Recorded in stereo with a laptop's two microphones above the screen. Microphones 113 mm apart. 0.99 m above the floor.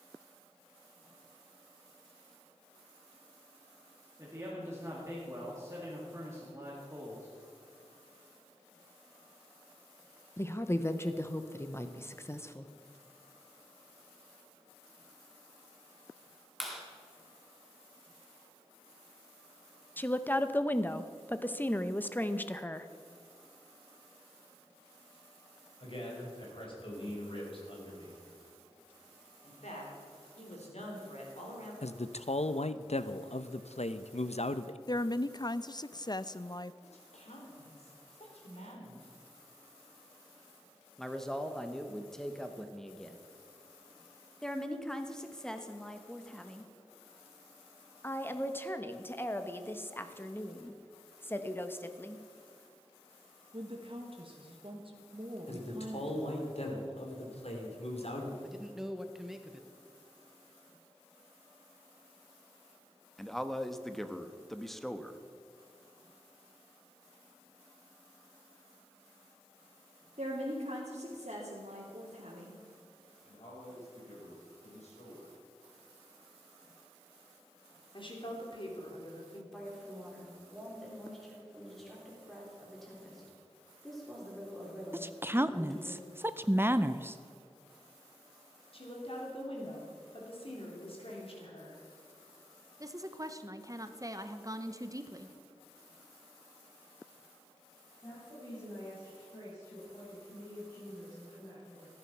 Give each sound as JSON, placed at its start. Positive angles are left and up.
{"t": 4.2, "sound": "a man speaking", "side_deg": -25, "distance_m": 2.0}
{"t": 10.4, "sound": "a woman speaking", "side_deg": 25, "distance_m": 0.8}
{"t": 16.6, "sound": "a clap", "side_deg": 0, "distance_m": 1.7}
{"t": 20.0, "sound": "a woman speaking", "side_deg": 15, "distance_m": 0.5}
{"t": 25.8, "sound": "a man speaking", "side_deg": 50, "distance_m": 5.0}
{"t": 29.4, "sound": "a man speaking", "side_deg": 75, "distance_m": 4.0}
{"t": 31.8, "sound": "a man speaking", "side_deg": 70, "distance_m": 0.6}
{"t": 34.9, "sound": "a woman speaking", "side_deg": 35, "distance_m": 0.5}
{"t": 36.8, "sound": "a woman speaking", "side_deg": 75, "distance_m": 4.0}
{"t": 41.0, "sound": "a man speaking", "side_deg": 5, "distance_m": 1.0}
{"t": 44.4, "sound": "a woman speaking", "side_deg": 5, "distance_m": 0.9}
{"t": 48.0, "sound": "a woman speaking", "side_deg": 20, "distance_m": 1.2}
{"t": 53.5, "sound": "a woman speaking", "side_deg": -50, "distance_m": 1.5}
{"t": 55.5, "sound": "a man speaking", "side_deg": 65, "distance_m": 2.5}
{"t": 58.4, "sound": "a man speaking", "side_deg": -5, "distance_m": 0.9}
{"t": 63.2, "sound": "a man speaking", "side_deg": 0, "distance_m": 1.1}
{"t": 70.2, "sound": "a woman speaking", "side_deg": -70, "distance_m": 2.5}
{"t": 73.2, "sound": "a man speaking", "side_deg": 75, "distance_m": 6.0}
{"t": 77.9, "sound": "a woman speaking", "side_deg": 45, "distance_m": 3.5}
{"t": 79.5, "sound": "a woman speaking", "side_deg": 0, "distance_m": 3.5}
{"t": 84.9, "sound": "a woman speaking", "side_deg": -20, "distance_m": 0.5}
{"t": 88.7, "sound": "a woman speaking", "side_deg": 55, "distance_m": 3.0}
{"t": 92.8, "sound": "a woman speaking", "side_deg": -30, "distance_m": 0.8}
{"t": 98.0, "sound": "a woman speaking", "side_deg": 40, "distance_m": 7.0}